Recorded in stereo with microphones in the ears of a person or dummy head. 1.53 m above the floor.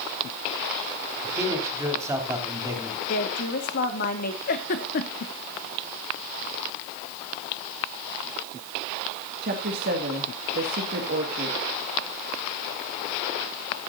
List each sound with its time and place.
1.2 s a man speaking: 15° right (ahead or behind), 3.5 m
3.1 s a woman speaking: 50° left (ahead or behind), 1.8 m
4.5 s a giggle: 40° left (ahead or behind), 0.9 m
9.4 s a woman speaking: 55° right (ahead or behind), 2.0 m